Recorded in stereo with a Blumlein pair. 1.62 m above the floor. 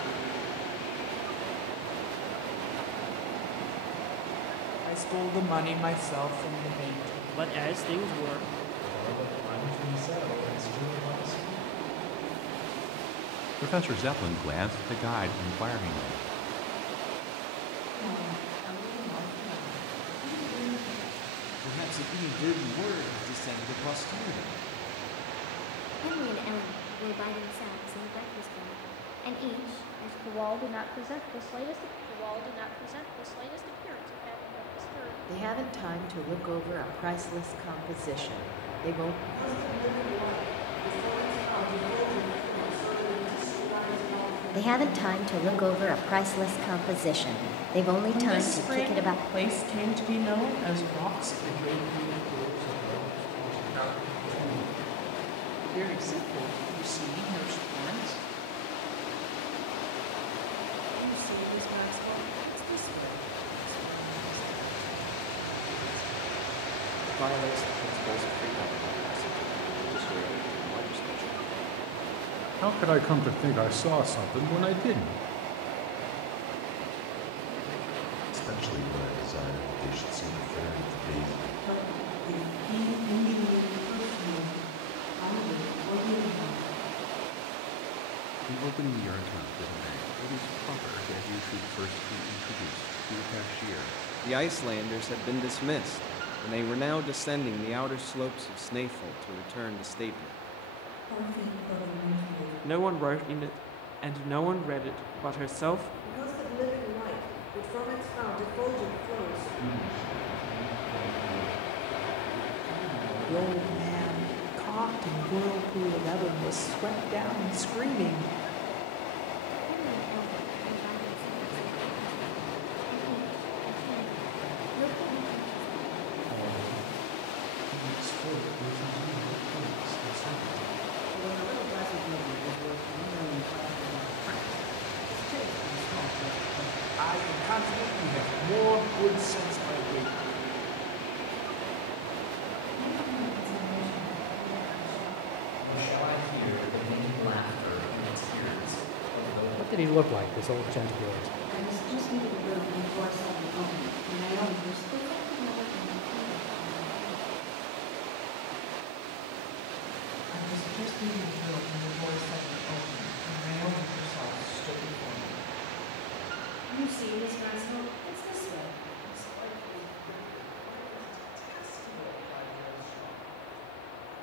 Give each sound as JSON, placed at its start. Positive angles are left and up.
{"t": 4.8, "sound": "a woman speaking", "azimuth_deg": 60, "distance_m": 1.1}
{"t": 7.4, "sound": "a man speaking", "azimuth_deg": -25, "distance_m": 0.6}
{"t": 8.8, "sound": "a man speaking", "azimuth_deg": -40, "distance_m": 3.0}
{"t": 13.6, "sound": "a man speaking", "azimuth_deg": 10, "distance_m": 0.8}
{"t": 17.9, "sound": "a woman speaking", "azimuth_deg": -25, "distance_m": 4.0}
{"t": 20.2, "sound": "a woman speaking", "azimuth_deg": -15, "distance_m": 5.5}
{"t": 21.6, "sound": "a man speaking", "azimuth_deg": 45, "distance_m": 1.1}
{"t": 26.0, "sound": "a woman speaking", "azimuth_deg": 45, "distance_m": 1.3}
{"t": 30.2, "sound": "a woman speaking", "azimuth_deg": 10, "distance_m": 0.8}
{"t": 32.1, "sound": "a woman speaking", "azimuth_deg": -30, "distance_m": 1.2}
{"t": 35.3, "sound": "a woman speaking", "azimuth_deg": -30, "distance_m": 1.4}
{"t": 39.2, "sound": "a woman speaking", "azimuth_deg": -60, "distance_m": 4.5}
{"t": 44.5, "sound": "a woman speaking", "azimuth_deg": 15, "distance_m": 1.1}
{"t": 48.1, "sound": "a woman speaking", "azimuth_deg": -5, "distance_m": 2.5}
{"t": 51.4, "sound": "a man speaking", "azimuth_deg": -35, "distance_m": 6.5}
{"t": 53.7, "sound": "a man speaking", "azimuth_deg": -40, "distance_m": 4.0}
{"t": 55.7, "sound": "a woman speaking", "azimuth_deg": -20, "distance_m": 1.6}
{"t": 61.0, "sound": "a woman speaking", "azimuth_deg": -70, "distance_m": 0.7}
{"t": 67.1, "sound": "a man speaking", "azimuth_deg": -25, "distance_m": 1.3}
{"t": 72.6, "sound": "a man speaking", "azimuth_deg": -40, "distance_m": 0.8}
{"t": 78.3, "sound": "a man speaking", "azimuth_deg": 20, "distance_m": 2.5}
{"t": 81.7, "sound": "a woman speaking", "azimuth_deg": -50, "distance_m": 7.0}
{"t": 88.5, "sound": "a man speaking", "azimuth_deg": 40, "distance_m": 0.9}
{"t": 94.2, "sound": "a man speaking", "azimuth_deg": 5, "distance_m": 0.6}
{"t": 101.1, "sound": "a woman speaking", "azimuth_deg": 65, "distance_m": 2.5}
{"t": 102.6, "sound": "a woman speaking", "azimuth_deg": -20, "distance_m": 0.6}
{"t": 106.0, "sound": "a woman speaking", "azimuth_deg": 35, "distance_m": 2.0}
{"t": 109.6, "sound": "a man speaking", "azimuth_deg": -30, "distance_m": 3.0}
{"t": 113.3, "sound": "a woman speaking", "azimuth_deg": -5, "distance_m": 1.4}
{"t": 119.7, "sound": "a woman speaking", "azimuth_deg": 60, "distance_m": 0.6}
{"t": 126.3, "sound": "a man speaking", "azimuth_deg": -45, "distance_m": 2.0}
{"t": 131.1, "sound": "a man speaking", "azimuth_deg": 20, "distance_m": 4.0}
{"t": 137.0, "sound": "a man speaking", "azimuth_deg": -35, "distance_m": 1.2}
{"t": 142.8, "sound": "a woman speaking", "azimuth_deg": -55, "distance_m": 6.5}
{"t": 145.6, "sound": "a man speaking", "azimuth_deg": 70, "distance_m": 2.5}
{"t": 149.6, "sound": "a man speaking", "azimuth_deg": 35, "distance_m": 0.9}
{"t": 151.5, "sound": "a woman speaking", "azimuth_deg": -5, "distance_m": 6.0}
{"t": 154.9, "sound": "a woman speaking", "azimuth_deg": -50, "distance_m": 0.9}
{"t": 160.3, "sound": "a woman speaking", "azimuth_deg": 15, "distance_m": 5.0}
{"t": 166.7, "sound": "a woman speaking", "azimuth_deg": -60, "distance_m": 7.0}
{"t": 169.3, "sound": "a woman speaking", "azimuth_deg": 65, "distance_m": 3.0}